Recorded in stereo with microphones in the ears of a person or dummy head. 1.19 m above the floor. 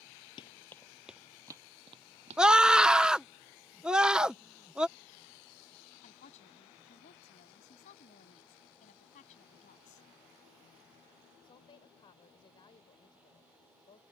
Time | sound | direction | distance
0.4 | running footsteps | 30° left (ahead or behind) | ?
2.4 | a scream | centre (ahead or behind) | ?
6.0 | a woman speaking | 45° left (ahead or behind) | ?
11.4 | a woman speaking | 30° left (ahead or behind) | ?